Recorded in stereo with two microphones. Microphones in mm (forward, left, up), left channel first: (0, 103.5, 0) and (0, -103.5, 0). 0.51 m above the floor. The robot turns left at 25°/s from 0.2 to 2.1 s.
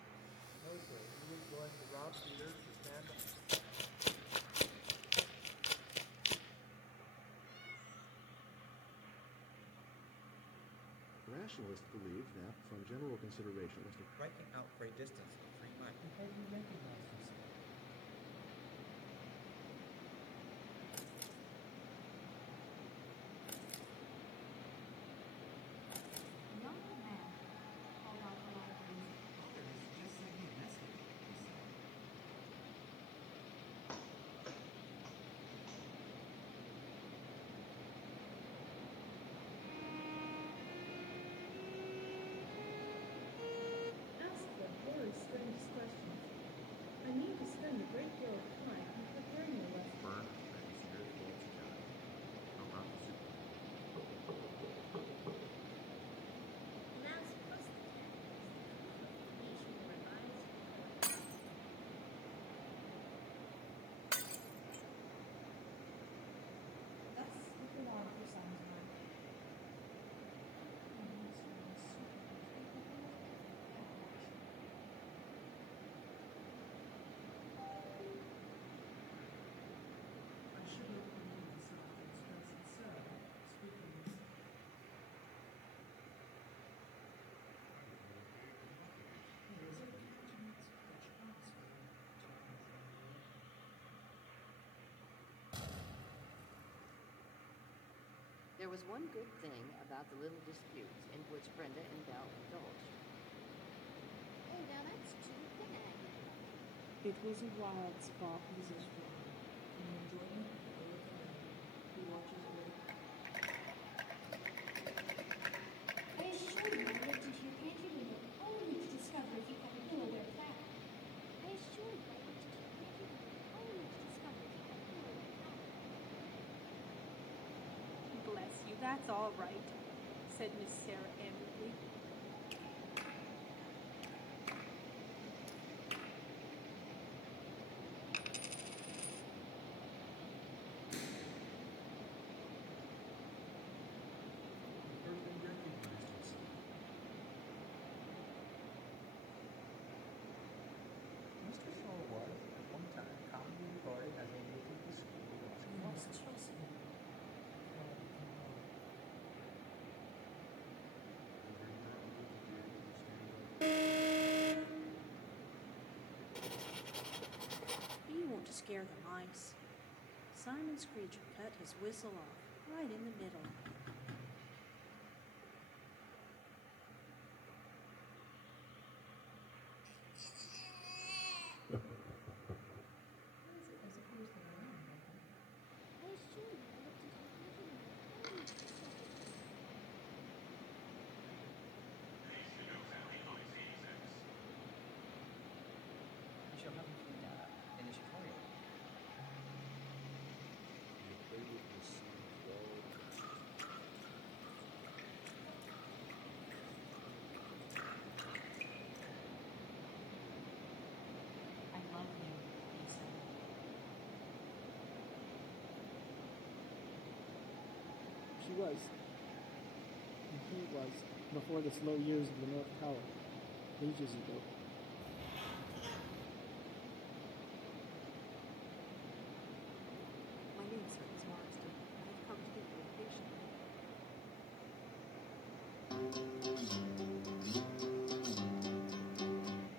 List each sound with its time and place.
0.6 s a man speaking: 50° left, 2.5 m; by 3.1 s 15° left, 2.5 m
2.1 s footsteps: 60° right (ahead or behind), 5.5 m; by 3.4 s 55° right (ahead or behind), 4 m
3.5 s crumpling: 30° left (ahead or behind), 1.1 m
7.5 s a cat meowing: 55° right (ahead or behind), 1.7 m
11.3 s a man speaking: 5° left (ahead or behind), 1.0 m
14.2 s a man speaking: 70° right (ahead or behind), 1.8 m
16.0 s a man speaking: 45° right (ahead or behind), 2 m
20.9 s a camera shutter: 10° left (ahead or behind), 3 m
26.5 s a woman speaking: 10° left (ahead or behind), 5.5 m
29.4 s a man speaking: 35° right (ahead or behind), 6 m
33.9 s footsteps: 10° left (ahead or behind), 3 m; by 35.9 s 5° right (ahead or behind), 4.5 m
39.6 s a violin: 45° right (ahead or behind), 1.4 m
44.0 s a woman speaking: 65° right (ahead or behind), 1.9 m
50.0 s a man speaking: 10° left (ahead or behind), 4.5 m
54.0 s knocking: 25° right (ahead or behind), 3.5 m
56.9 s a woman speaking: 70° left (ahead or behind), 3 m
61.0 s breaking glass: 80° right, 1.1 m
67.2 s a woman speaking: 50° right (ahead or behind), 3 m
70.9 s a woman speaking: 5° left (ahead or behind), 9.5 m
77.6 s a ringtone: 10° left (ahead or behind), 2 m
80.5 s a woman speaking: 65° left (ahead or behind), 8 m
84.1 s a snare drum: 60° left (ahead or behind), 4 m
87.7 s a man speaking: 75° left (ahead or behind), 4.5 m
89.5 s a woman speaking: 60° left (ahead or behind), 8 m
95.5 s an explosion: 20° right (ahead or behind), 2 m
98.6 s a woman speaking: 5° left (ahead or behind), 1.5 m
104.5 s a woman speaking: 40° left (ahead or behind), 1.1 m
107.0 s a woman speaking: 30° right (ahead or behind), 0.8 m
108.5 s a woman speaking: 30° left (ahead or behind), 6 m
112.9 s typing on a keyboard: 20° right (ahead or behind), 3.5 m
116.2 s a woman speaking: 35° left (ahead or behind), 4 m
121.4 s a woman speaking: 5° left (ahead or behind), 1.3 m
128.1 s a woman speaking: 10° right (ahead or behind), 1.1 m
132.5 s a clap: 30° right (ahead or behind), 5.5 m
138.1 s a dropped coin: 40° left (ahead or behind), 1.3 m
140.9 s a pop: 60° left (ahead or behind), 1.2 m
144.9 s a man speaking: 70° right (ahead or behind), 5 m
151.4 s a man speaking: 15° right (ahead or behind), 3.5 m
155.7 s a woman speaking: 25° left (ahead or behind), 3 m
161.4 s a man speaking: 55° right (ahead or behind), 5.5 m
163.6 s an alarm: 40° right (ahead or behind), 2 m
166.3 s writing: 5° left (ahead or behind), 1.3 m
168.1 s a woman speaking: centre (ahead or behind), 1.3 m
173.2 s knocking: 80° right, 4.5 m
179.8 s a baby crying: 40° left (ahead or behind), 2.5 m
181.7 s laughter: 10° left (ahead or behind), 1.1 m
183.4 s a woman speaking: 65° left (ahead or behind), 3.5 m
186.0 s a woman speaking: 20° left (ahead or behind), 1.2 m
188.2 s a dropped coin: 50° left (ahead or behind), 3.5 m
192.2 s whispering: 20° right (ahead or behind), 1.7 m
196.5 s a man speaking: 5° left (ahead or behind), 3.5 m
199.0 s a phone buzzing: 25° right (ahead or behind), 7.5 m
201.0 s a man speaking: 55° right (ahead or behind), 1.6 m
202.9 s a running tap: 55° left (ahead or behind), 7.5 m
211.7 s a woman speaking: 10° left (ahead or behind), 4.5 m
218.4 s a man speaking: 20° left (ahead or behind), 0.6 m
225.0 s a bird: 35° right (ahead or behind), 3.5 m
230.5 s a woman speaking: 5° left (ahead or behind), 1.2 m
235.9 s a guitar: 20° left (ahead or behind), 0.6 m